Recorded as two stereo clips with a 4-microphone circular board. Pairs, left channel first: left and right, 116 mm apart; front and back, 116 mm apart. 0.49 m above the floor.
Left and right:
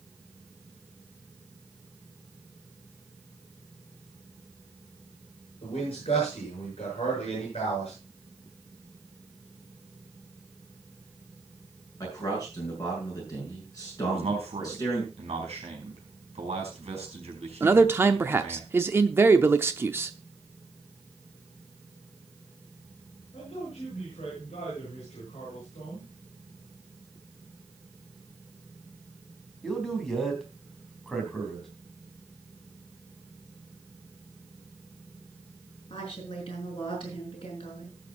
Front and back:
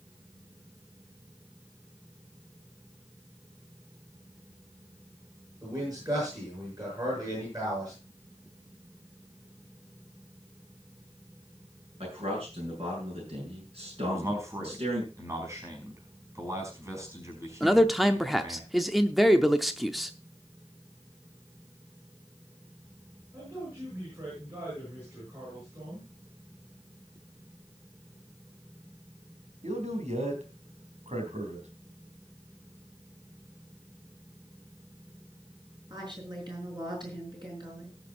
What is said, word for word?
The wind's gusty, and we've got hardly any ballast. I crouched in the bottom of the dinghy, stunned, not afraid, staring, and not ashamed. The last vestige of the Another time, perhaps, his invariable excuse. And don't you be frightened either, Mister Cardlestone. You'll do yet, cried Purvis. I should lay down the law to him to Gandalf.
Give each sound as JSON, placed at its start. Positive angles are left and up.
{"t": 5.6, "sound": "a man speaking", "azimuth_deg": 125, "distance_m": 7.5}
{"t": 12.0, "sound": "a man speaking", "azimuth_deg": 150, "distance_m": 7.5}
{"t": 14.0, "sound": "a man speaking", "azimuth_deg": -115, "distance_m": 5.0}
{"t": 17.6, "sound": "a man speaking", "azimuth_deg": -90, "distance_m": 0.7}
{"t": 23.3, "sound": "a man speaking", "azimuth_deg": 125, "distance_m": 8.5}
{"t": 29.6, "sound": "a man speaking", "azimuth_deg": 175, "distance_m": 3.0}
{"t": 35.9, "sound": "a woman speaking", "azimuth_deg": 130, "distance_m": 5.5}